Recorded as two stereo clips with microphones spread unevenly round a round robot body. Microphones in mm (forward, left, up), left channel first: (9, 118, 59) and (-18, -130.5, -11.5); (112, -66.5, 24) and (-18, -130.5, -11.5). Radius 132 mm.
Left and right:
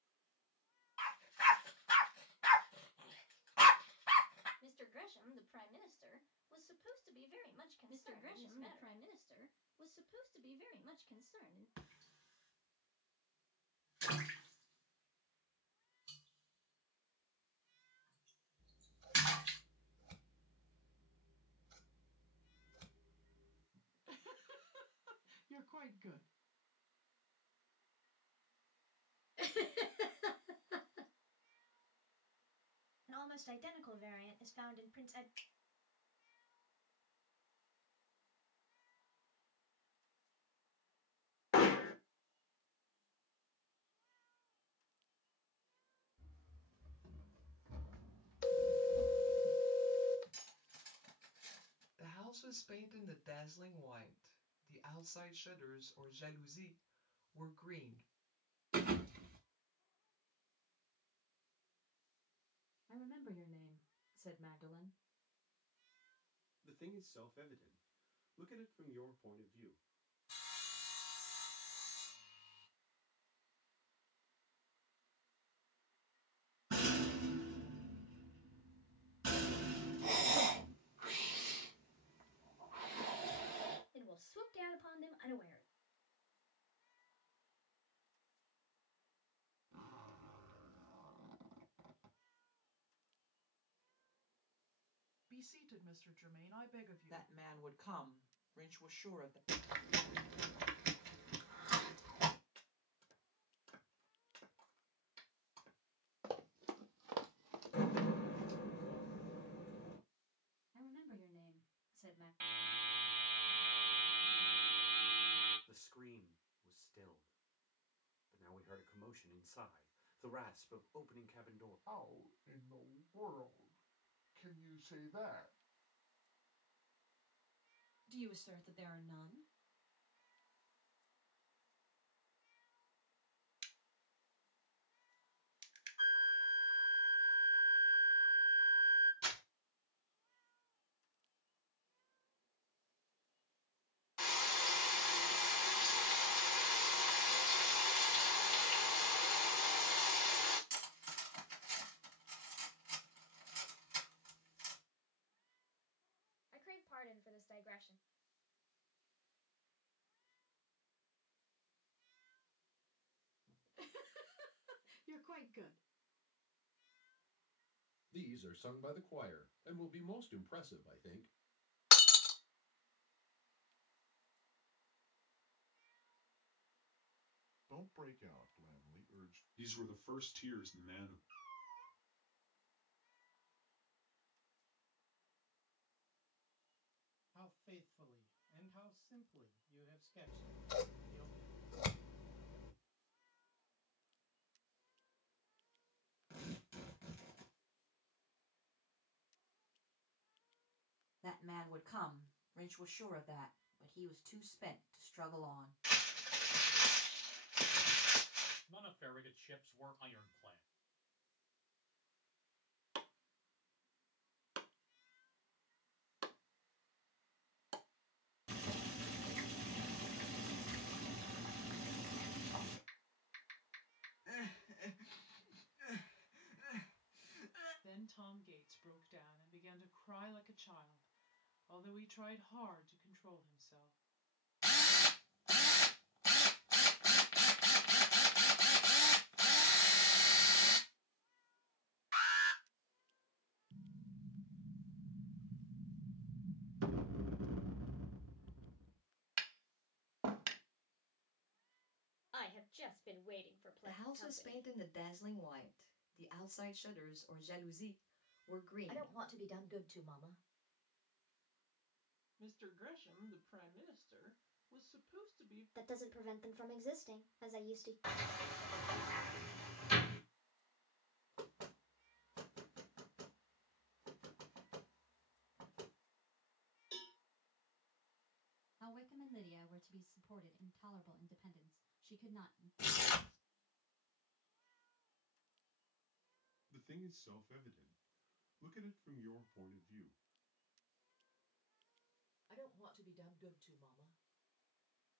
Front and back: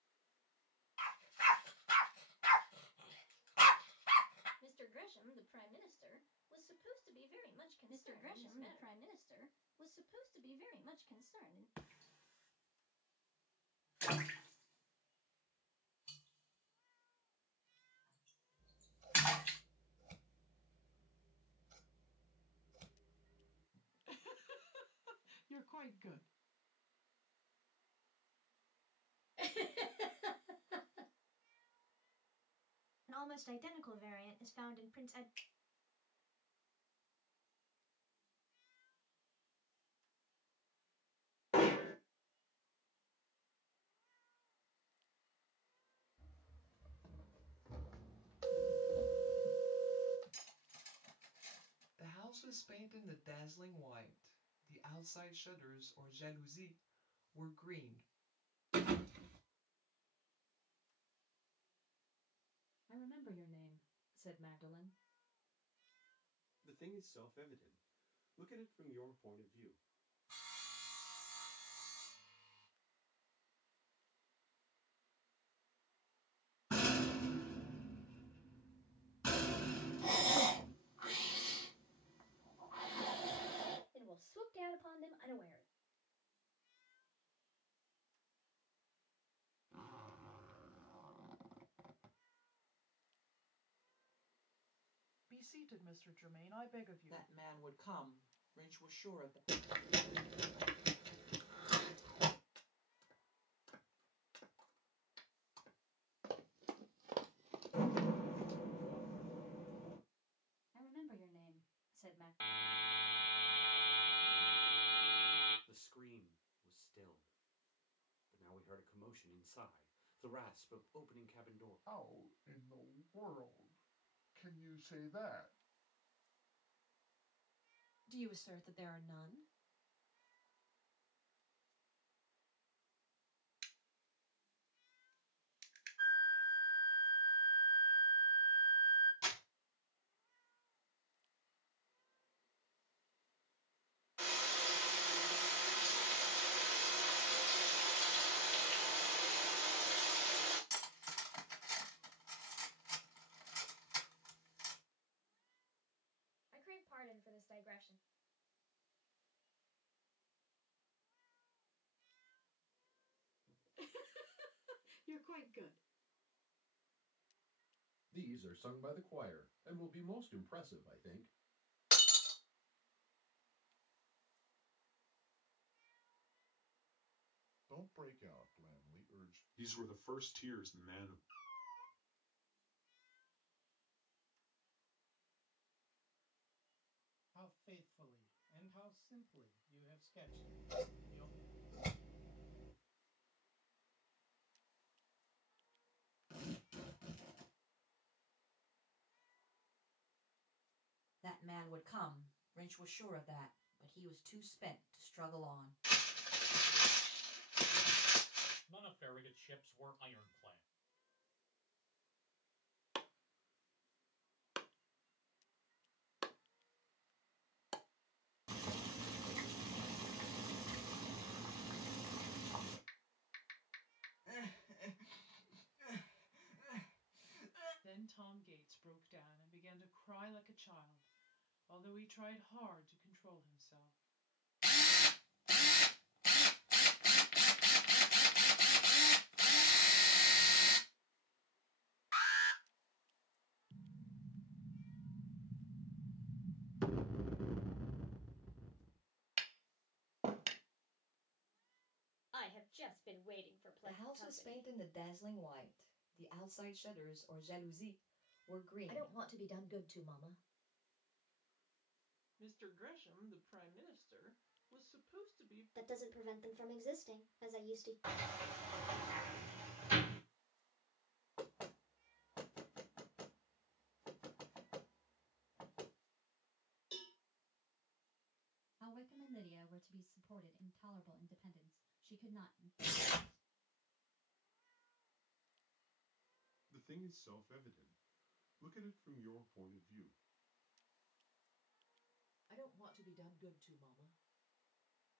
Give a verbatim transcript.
Mister Gresham, the Prime Minister, was supposed to be very much concerned. Mister Gresham, the Prime Minister, was supposed to be very much concerned. You're quite good. An almost identical variant is found in Prince Ed. The house was painted a dazzling white. The outside shutters, or jalousies, were green. I remember your name, said Magdalene. The thing is self-evident. Look at it from your point of view. It will swoop down upon them unawares. Be seated, Mister Germain, I beg of you. That man would come. Wrench was sure of that. I remember your name, said Mac. The scream was stilled. But now we heard a commotion inside. The rasp of opening cabin door. How in the world can you say that? Do you assert that there are none? Pardon for this digression. You're quite good. These are sung by the choir and will be most impressive, I think. Don't break out, Lamley urged. These were the first tears the man... How faithfully and how simply you have sketched it. That man would come. Wrench was sure of that, but he was too spent to struggle on. None of Farragut's ships were ironclad. Then Tom Gates broke down and began to cry like a child, although he tried hard to control himself. I have just been waiting for pleasant company. The house was painted a dazzling white. The outside shutters, or jalousies, were green. I don't want to be done good to, Mama. Mister Gresham, the Prime Minister, was supposed to be... That doesn't prevent them from existing, as I used to... How Wickham and Lydia were to be supported in tolerable independence, she could not... The thing is self-evident. Look at it from your point of view. I don't want to be done good to, Mama.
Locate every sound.
1.0 s a dog barking: 5° right, 1.3 m
4.6 s a woman speaking: 20° right, 1.6 m
7.9 s a woman speaking: 5° right, 2 m
11.8 s a splash: 55° right, 1.7 m
18.6 s scissors: 135° right, 0.9 m
23.7 s a giggle: 25° right, 0.7 m
29.4 s a giggle: 50° left, 1.5 m
33.1 s a woman speaking: 60° right, 2 m
35.4 s a finger snap: 5° right, 1.1 m
41.5 s hammering: 65° left, 0.7 m
46.2 s running footsteps: 45° right, 2 m; by 49.4 s 115° right, 0.7 m
48.4 s a phone ringing: 145° left, 0.6 m
50.3 s cutlery clinking: 10° right, 2.5 m
52.0 s a woman speaking: 15° right, 2.5 m
58.7 s a thud: 155° right, 0.6 m
62.9 s a woman speaking: 15° right, 1.0 m
66.6 s a man speaking: 40° right, 1.5 m
70.3 s sawing: 110° left, 1.0 m
76.7 s a rattle: 45° right, 2.5 m
80.0 s breathing: 35° right, 1.3 m
83.9 s a woman speaking: 120° left, 1.2 m
89.7 s a zipper: 70° right, 0.7 m
95.3 s a woman speaking: 60° right, 1.6 m
97.1 s a woman speaking: 35° right, 1.1 m
99.5 s chewing: 90° right, 0.9 m
102.5 s chopping: 25° right, 1.5 m
106.2 s running footsteps: 175° right, 0.7 m; by 108.6 s 70° right, 1.0 m
107.7 s a door slam: 35° left, 0.8 m
110.7 s a woman speaking: 50° right, 2.5 m
112.4 s a buzzer: 45° right, 0.9 m
115.7 s a man speaking: 15° right, 1.1 m
121.9 s a man speaking: 40° right, 2.5 m
128.1 s a woman speaking: 40° right, 1.6 m
133.6 s a crack: 170° right, 0.9 m
136.0 s a flute: 145° left, 0.6 m
139.2 s crumpling: 45° right, 2.5 m
144.2 s frying: 125° left, 1.5 m
150.7 s cutlery clinking: 45° right, 1.6 m
156.5 s a woman speaking: 175° left, 1.0 m
163.5 s a giggle: 15° right, 2 m
168.1 s a man speaking: 155° left, 1.0 m
171.9 s breaking glass: 60° left, 0.6 m
177.7 s a man speaking: 130° right, 1.1 m
179.6 s a man speaking: 35° right, 2 m
181.3 s a cat meowing: 25° right, 1.7 m
187.3 s a man speaking: 20° right, 2 m
190.3 s scissors: 90° left, 0.6 m
196.3 s tearing paper: 5° right, 1.7 m
201.2 s a woman speaking: 5° right, 1.6 m
205.8 s crumpling: 25° right, 1.9 m
208.7 s a man speaking: 10° right, 1.6 m
212.9 s chopping: 60° right, 0.7 m
218.5 s boiling: 120° right, 1.4 m
222.9 s typing on a keyboard: 45° right, 2.5 m
224.3 s crying: 70° left, 1.3 m
227.8 s a woman speaking: straight ahead, 1.5 m
234.6 s a drill: straight ahead, 0.9 m
242.1 s an alarm: 50° right, 2.5 m
243.7 s an explosion: 55° right, 1.1 m
249.4 s tapping: 115° right, 0.7 m
252.3 s a woman speaking: 10° left, 0.9 m
253.8 s a woman speaking: 75° left, 0.8 m
258.9 s a woman speaking: 20° right, 1.7 m
262.4 s a woman speaking: 115° right, 1.0 m
265.8 s a woman speaking: 150° right, 1.1 m
268.0 s a sliding door: 160° right, 1.4 m
271.4 s knocking: 60° right, 1.6 m
276.9 s a cowbell: 20° right, 1.8 m
278.8 s a woman speaking: 170° left, 1.5 m
282.8 s tearing paper: 55° left, 0.7 m
286.7 s a man speaking: 115° right, 1.5 m
292.5 s a woman speaking: 5° left, 1.9 m